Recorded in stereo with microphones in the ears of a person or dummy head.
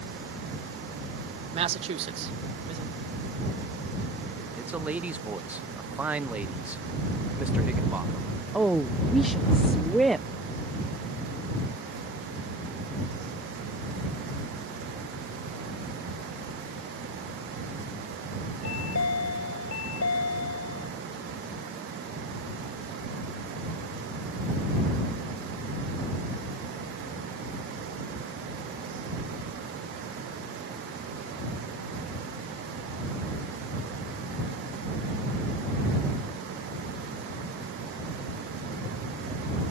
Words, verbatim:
Massachusetts. Is it? It's a lady's voice. A fine lady's. Mister Higginbotham. Oh, we should swim.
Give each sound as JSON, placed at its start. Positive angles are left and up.
{"t": 1.5, "sound": "a woman speaking", "side_deg": -30}
{"t": 4.6, "sound": "a man speaking", "side_deg": -15}
{"t": 8.5, "sound": "a woman speaking", "side_deg": -5}
{"t": 18.6, "sound": "a chime", "side_deg": 80}